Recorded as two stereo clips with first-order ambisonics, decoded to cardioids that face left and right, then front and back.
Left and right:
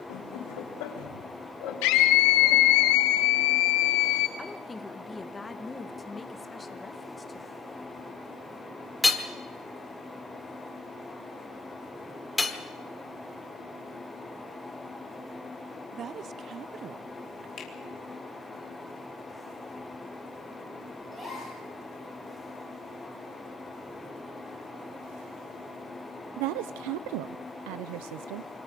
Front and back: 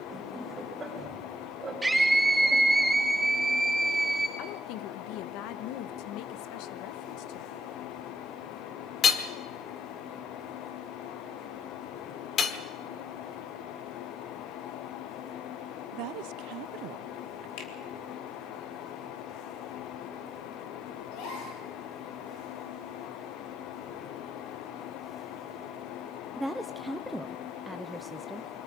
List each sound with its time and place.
0.1 s laughter: 90° left, 4 m; by 2.6 s 120° left, 3.5 m
1.8 s a scream: 95° left, 6 m
4.4 s a woman speaking: 15° left, 1.1 m
9.0 s hammering: 15° left, 1.3 m
15.9 s a woman speaking: 150° right, 0.6 m
17.6 s a finger snap: 25° left, 3 m
21.1 s a gasp: 15° right, 8 m
26.4 s a woman speaking: 90° right, 0.5 m